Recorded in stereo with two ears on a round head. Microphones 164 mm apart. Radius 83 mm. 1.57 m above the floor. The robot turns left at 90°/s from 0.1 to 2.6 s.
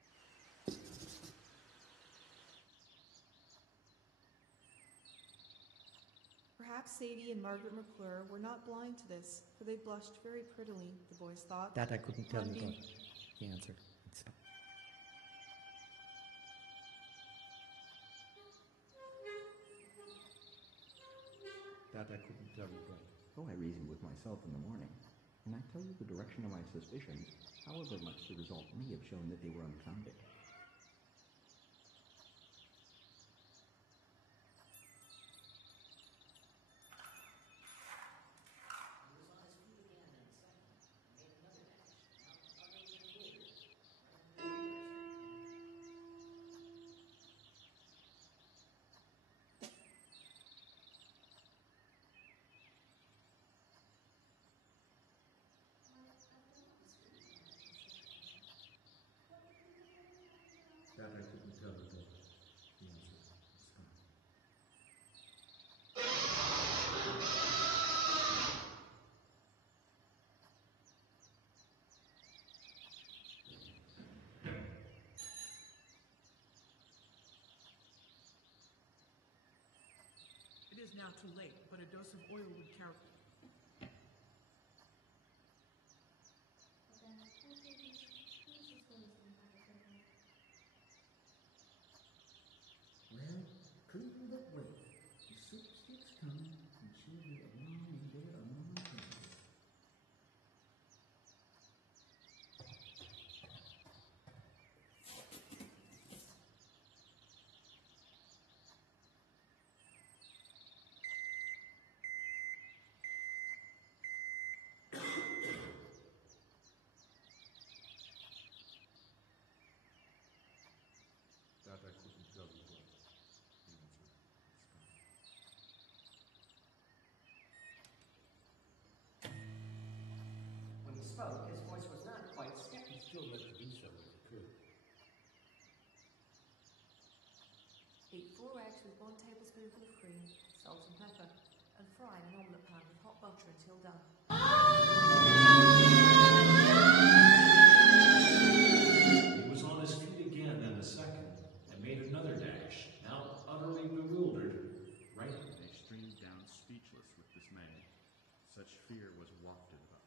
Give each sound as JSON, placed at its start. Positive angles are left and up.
{"t": 0.7, "sound": "writing", "side_deg": -20, "distance_m": 0.7}
{"t": 6.6, "sound": "a woman speaking", "side_deg": -25, "distance_m": 0.7}
{"t": 11.8, "sound": "a man speaking", "side_deg": -35, "distance_m": 0.5}
{"t": 14.4, "sound": "a violin", "side_deg": 40, "distance_m": 4.0}
{"t": 18.4, "sound": "a squeak", "side_deg": 10, "distance_m": 2.5}
{"t": 21.9, "sound": "a man speaking", "side_deg": -30, "distance_m": 0.9}
{"t": 23.4, "sound": "a man speaking", "side_deg": 5, "distance_m": 0.6}
{"t": 30.2, "sound": "a bird", "side_deg": 40, "distance_m": 1.3}
{"t": 34.7, "sound": "a bell", "side_deg": 50, "distance_m": 1.7}
{"t": 36.9, "sound": "a zipper", "side_deg": -35, "distance_m": 2.0}
{"t": 39.0, "sound": "a man speaking", "side_deg": -50, "distance_m": 3.5}
{"t": 44.4, "sound": "a piano", "side_deg": -45, "distance_m": 6.0}
{"t": 49.6, "sound": "a snare drum", "side_deg": -30, "distance_m": 0.6}
{"t": 55.9, "sound": "a woman speaking", "side_deg": -60, "distance_m": 4.5}
{"t": 61.0, "sound": "a man speaking", "side_deg": 60, "distance_m": 1.9}
{"t": 66.0, "sound": "a scream", "side_deg": -25, "distance_m": 6.5}
{"t": 73.5, "sound": "a drawer", "side_deg": -35, "distance_m": 7.5}
{"t": 75.2, "sound": "a bicycle bell", "side_deg": -40, "distance_m": 8.0}
{"t": 80.7, "sound": "a woman speaking", "side_deg": 70, "distance_m": 0.8}
{"t": 83.0, "sound": "a drawer", "side_deg": 30, "distance_m": 1.2}
{"t": 86.9, "sound": "a woman speaking", "side_deg": 20, "distance_m": 2.0}
{"t": 93.1, "sound": "a man speaking", "side_deg": 55, "distance_m": 1.2}
{"t": 98.8, "sound": "a dropped coin", "side_deg": 10, "distance_m": 1.0}
{"t": 102.6, "sound": "footsteps", "side_deg": 15, "distance_m": 5.5}
{"t": 104.8, "sound": "tape being pulled", "side_deg": 30, "distance_m": 1.3}
{"t": 111.0, "sound": "an alarm clock", "side_deg": -15, "distance_m": 0.7}
{"t": 114.9, "sound": "a cough", "side_deg": 85, "distance_m": 4.0}
{"t": 121.6, "sound": "a man speaking", "side_deg": 0, "distance_m": 1.5}
{"t": 127.5, "sound": "a microwave", "side_deg": -30, "distance_m": 0.6}
{"t": 130.8, "sound": "a man speaking", "side_deg": 10, "distance_m": 4.5}
{"t": 132.9, "sound": "a man speaking", "side_deg": 35, "distance_m": 1.5}
{"t": 138.1, "sound": "a woman speaking", "side_deg": -15, "distance_m": 1.6}
{"t": 144.3, "sound": "a siren", "side_deg": 35, "distance_m": 2.0}
{"t": 149.3, "sound": "a man speaking", "side_deg": -85, "distance_m": 4.5}
{"t": 155.5, "sound": "a man speaking", "side_deg": 75, "distance_m": 0.6}